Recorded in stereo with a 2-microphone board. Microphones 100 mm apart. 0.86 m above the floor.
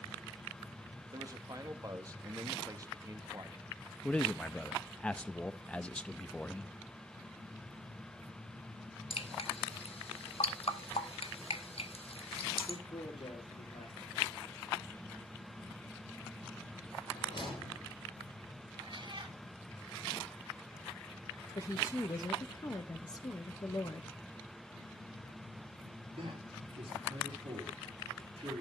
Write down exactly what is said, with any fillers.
There was a final buzz, and then the place became quiet. "What is it, my brother?" asked the wolf as it stood before him. But he too was overpowered by the sword of the Lord. That is the final forward.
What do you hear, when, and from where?
1.1 s a man speaking: 35° right (ahead or behind), 1.1 m
4.0 s a man speaking: 10° left (ahead or behind), 0.5 m
9.1 s dripping: 75° left (ahead or behind), 0.9 m
12.7 s a man speaking: 70° left (ahead or behind), 2.5 m
17.1 s a rattle: 50° left (ahead or behind), 7 m
18.8 s a cat meowing: 55° right (ahead or behind), 1.1 m
21.6 s a woman speaking: 40° left (ahead or behind), 0.7 m
26.1 s a man speaking: 70° right (ahead or behind), 3 m